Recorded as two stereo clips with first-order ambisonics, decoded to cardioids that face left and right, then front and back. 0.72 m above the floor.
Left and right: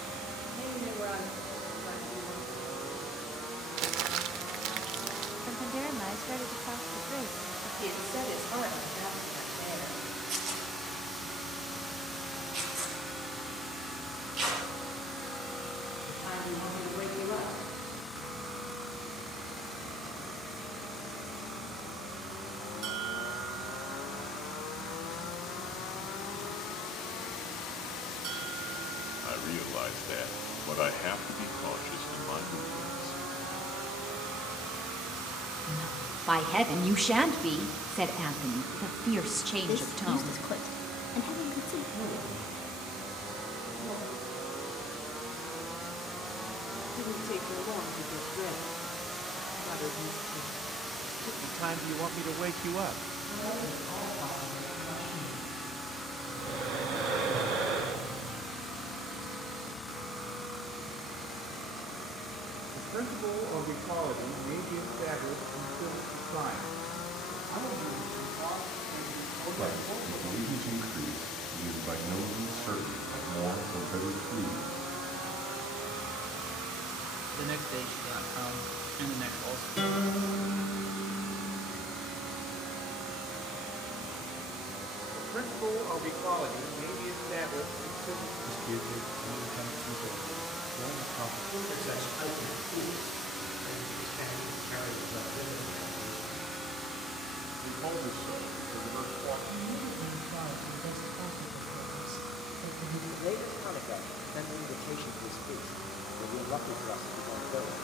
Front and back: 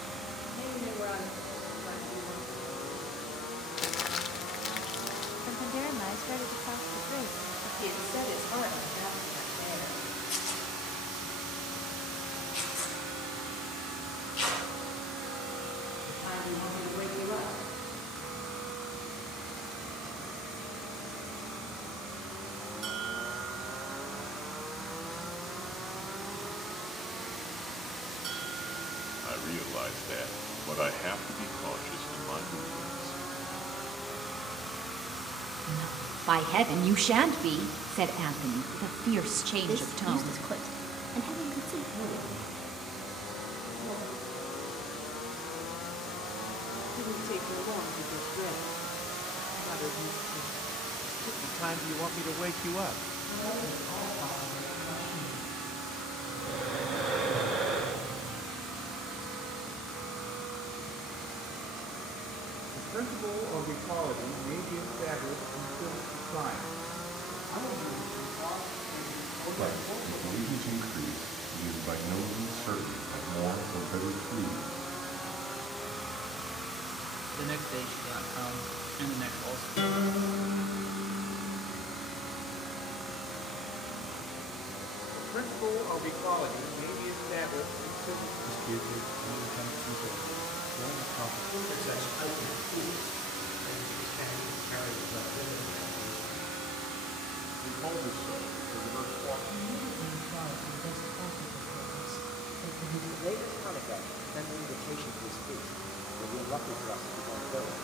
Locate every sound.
0.6 s a woman speaking: 25° right, 3.5 m; by 2.6 s 40° right, 6 m
3.8 s crumpling: 60° right, 0.6 m
5.5 s a woman speaking: 5° right, 0.6 m
7.8 s a woman speaking: 20° right, 4 m
10.3 s tearing paper: 35° right, 6 m
16.1 s a man speaking: straight ahead, 6 m
22.8 s a bell: 125° right, 0.9 m
29.2 s a man speaking: 80° left, 1.3 m
35.7 s a woman speaking: 165° right, 1.1 m
39.7 s a woman speaking: 105° left, 1.1 m
41.9 s a man speaking: 70° right, 6 m
47.0 s a woman speaking: 35° left, 1.6 m
51.4 s a man speaking: 80° right, 0.6 m
53.2 s a woman speaking: 15° left, 8.5 m
56.2 s breathing: 80° right, 4 m
62.7 s a man speaking: 105° right, 2.5 m
67.5 s a man speaking: 60° right, 4.5 m
69.6 s a man speaking: 145° right, 3.5 m
77.3 s a man speaking: 105° right, 2.5 m
79.8 s a guitar: 5° right, 4.5 m
85.2 s a man speaking: 20° right, 2.5 m
88.5 s a man speaking: 40° right, 3 m
91.5 s a man speaking: 25° right, 8 m
97.6 s a man speaking: 85° right, 3.5 m
99.5 s a woman speaking: 95° right, 3.5 m
103.1 s a man speaking: 65° left, 1.5 m